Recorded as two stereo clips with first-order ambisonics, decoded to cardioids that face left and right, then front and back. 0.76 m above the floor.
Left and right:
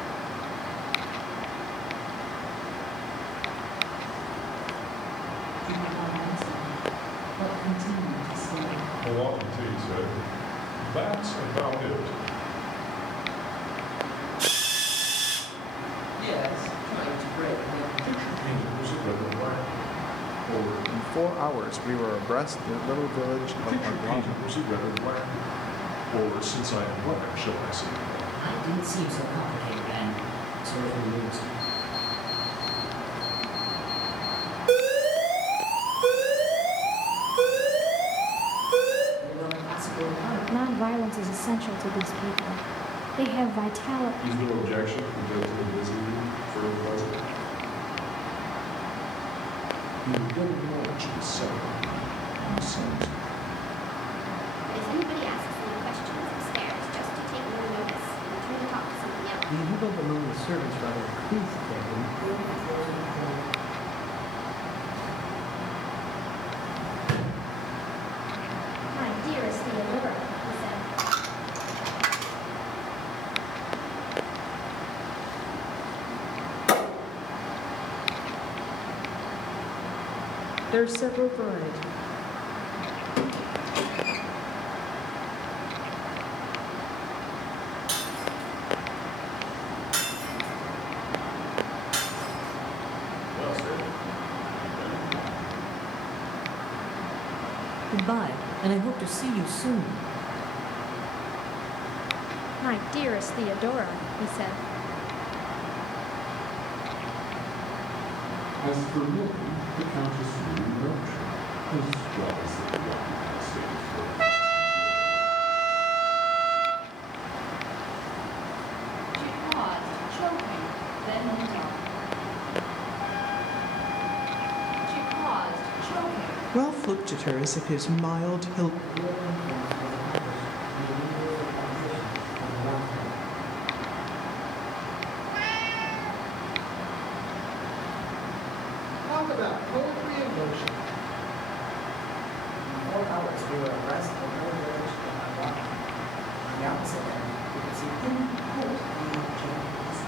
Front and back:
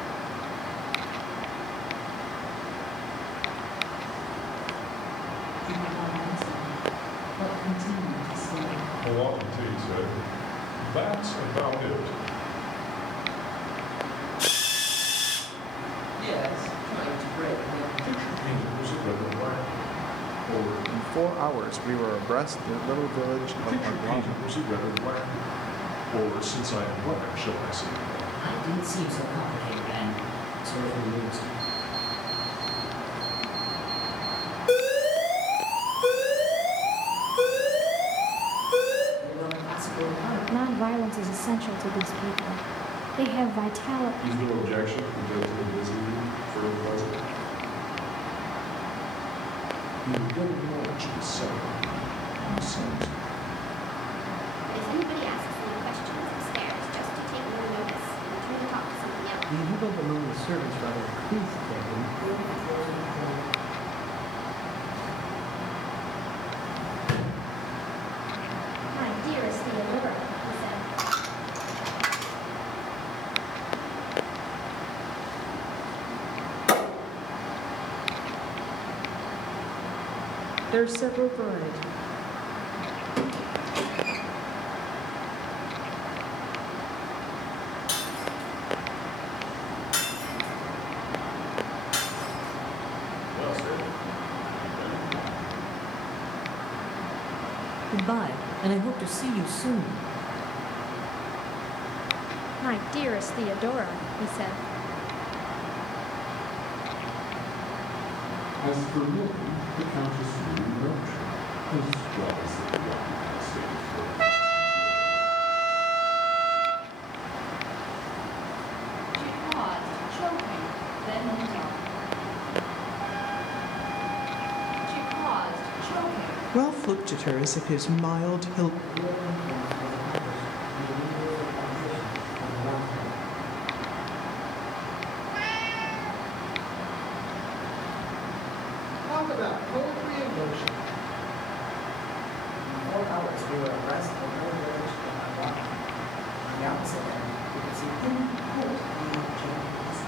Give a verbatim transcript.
What indeed, sir. That's about it. Yes, trying to break the In four hours, we were abreast the little village of Aguamo. Was he red or black? Or since I am black, shall I say? It didn't seem so complicated and sort of amusing. Non-violence is essential to these people. They have vitality. There's no objection to the visiting for the president. You don't acknowledge the seven. Consent. If anybody asks any questions upstairs, just to take no notice and turn to talk to somebody else. You live up among the servants rather please, Captain. My dearest Theodora. There are several varieties. Well, sir. Goodbye, and I hope to see you soon. My dearest Theodora, he said. As for me, the Countess really wrote, as well as the United States. She paused, choking, then went on. She paused, choking. Ralph looked at her as if his mild help. About poetry and motion. In four hours, we were abreast of the little village of Aguamo. On the opposite end, we could see thin cold being changed.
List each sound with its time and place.
5.6 s a woman speaking: 60° right, 1.1 m
9.0 s a man speaking: 10° left, 3 m
14.4 s a drill: 40° right, 3 m
16.2 s a woman speaking: 110° left, 3.5 m
17.9 s a man speaking: 45° right, 3.5 m
20.9 s a man speaking: 155° left, 0.5 m
23.6 s a man speaking: 70° left, 1.7 m
28.4 s a man speaking: 70° right, 4.5 m
31.6 s an alarm clock: 160° left, 3 m
34.7 s an alarm: 60° right, 3.5 m
39.2 s a man speaking: 20° right, 4 m
40.5 s a woman speaking: 160° right, 0.5 m
44.2 s a man speaking: 135° left, 2.5 m
50.0 s a man speaking: 110° right, 1.6 m
54.7 s a woman speaking: 145° right, 1.6 m
59.5 s a man speaking: 140° left, 0.7 m
62.2 s a drawer: 40° right, 3 m
68.9 s a woman speaking: straight behind, 2.0 m
71.0 s a dropped coin: 110° right, 1.1 m
76.7 s a thud: 40° left, 2 m
80.7 s a woman speaking: 135° left, 0.8 m
83.2 s a squeak: 100° left, 0.8 m
87.9 s breaking glass: 35° right, 4.5 m
93.3 s a man speaking: 15° left, 3 m
97.9 s a man speaking: 120° right, 0.7 m
102.6 s a woman speaking: 65° left, 0.5 m
108.6 s a man speaking: 35° right, 4.5 m
114.2 s a trumpet: 145° right, 0.8 m
119.2 s a woman speaking: 95° right, 2 m
123.0 s a flute: 115° left, 0.9 m
124.9 s a woman speaking: 160° right, 2 m
126.5 s a woman speaking: 5° left, 0.6 m
128.8 s a man speaking: 65° right, 4.5 m
135.2 s a cat meowing: 115° right, 0.8 m
139.1 s a woman speaking: 100° right, 2.5 m
142.6 s a man speaking: 35° right, 5.5 m
148.0 s a woman speaking: 35° right, 5 m